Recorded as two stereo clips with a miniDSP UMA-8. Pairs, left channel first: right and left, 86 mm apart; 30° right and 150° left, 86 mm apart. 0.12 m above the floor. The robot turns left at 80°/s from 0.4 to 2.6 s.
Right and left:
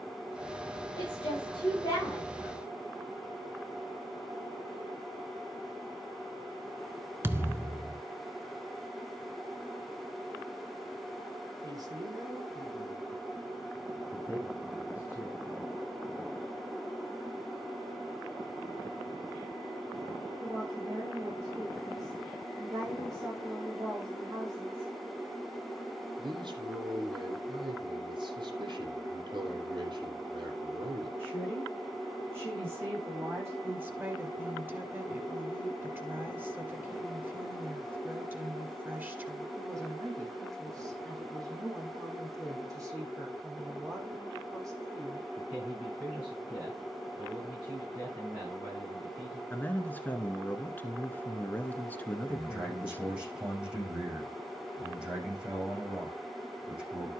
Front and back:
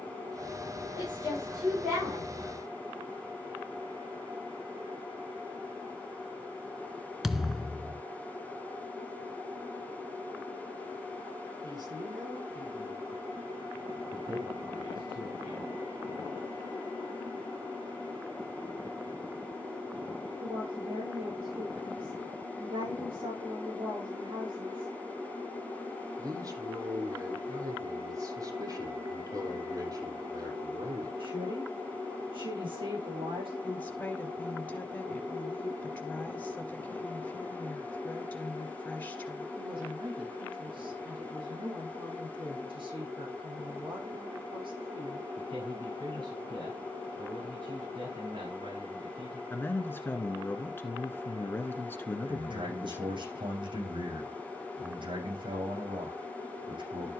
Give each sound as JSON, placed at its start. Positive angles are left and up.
{"t": 1.0, "sound": "a woman speaking", "azimuth_deg": -65, "distance_m": 6.5}
{"t": 7.2, "sound": "a thud", "azimuth_deg": 70, "distance_m": 0.6}
{"t": 11.6, "sound": "a man speaking", "azimuth_deg": 120, "distance_m": 3.5}
{"t": 14.1, "sound": "a man speaking", "azimuth_deg": 160, "distance_m": 5.5}
{"t": 20.4, "sound": "a woman speaking", "azimuth_deg": 140, "distance_m": 8.0}
{"t": 26.2, "sound": "a man speaking", "azimuth_deg": 110, "distance_m": 3.5}
{"t": 31.2, "sound": "a woman speaking", "azimuth_deg": 155, "distance_m": 9.5}
{"t": 33.6, "sound": "a woman speaking", "azimuth_deg": 35, "distance_m": 2.0}
{"t": 39.6, "sound": "a woman speaking", "azimuth_deg": 135, "distance_m": 7.5}
{"t": 45.4, "sound": "a man speaking", "azimuth_deg": 160, "distance_m": 9.5}
{"t": 49.5, "sound": "a man speaking", "azimuth_deg": -55, "distance_m": 1.1}
{"t": 52.3, "sound": "a man speaking", "azimuth_deg": 165, "distance_m": 7.0}